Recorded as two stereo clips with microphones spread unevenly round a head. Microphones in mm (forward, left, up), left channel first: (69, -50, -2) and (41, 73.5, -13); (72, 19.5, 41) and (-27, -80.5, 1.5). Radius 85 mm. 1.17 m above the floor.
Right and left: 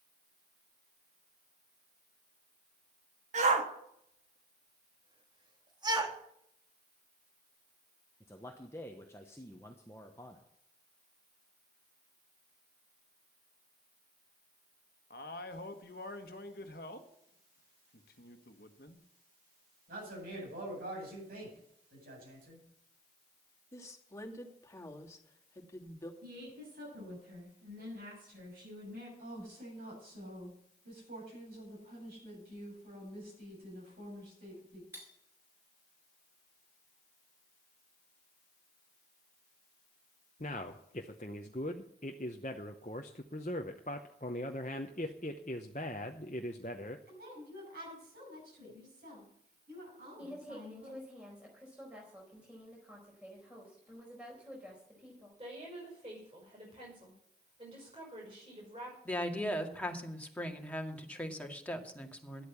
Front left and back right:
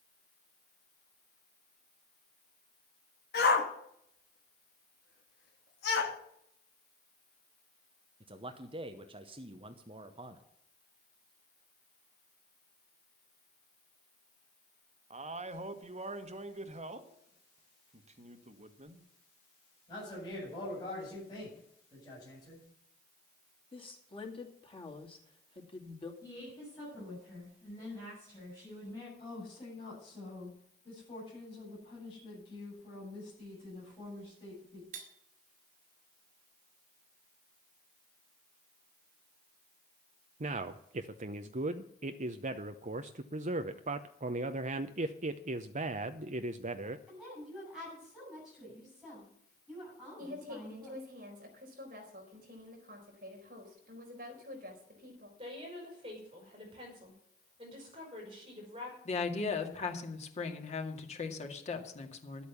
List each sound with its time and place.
3.3 s a shout: 80° left, 2.5 m; by 6.1 s 45° left, 3 m
8.2 s a man speaking: 150° right, 1.0 m
15.1 s a man speaking: 100° right, 1.4 m
19.9 s a man speaking: 115° left, 8.5 m
23.7 s a woman speaking: 10° right, 2.5 m
26.2 s a woman speaking: 120° left, 8 m
29.2 s a woman speaking: 110° left, 8.5 m
34.9 s cutlery clinking: 175° right, 2 m
40.4 s a man speaking: 125° right, 0.7 m
47.1 s a woman speaking: 135° left, 8.5 m
50.2 s a woman speaking: 175° right, 4.5 m
55.4 s a woman speaking: 165° left, 5.5 m
59.0 s a woman speaking: 5° left, 2 m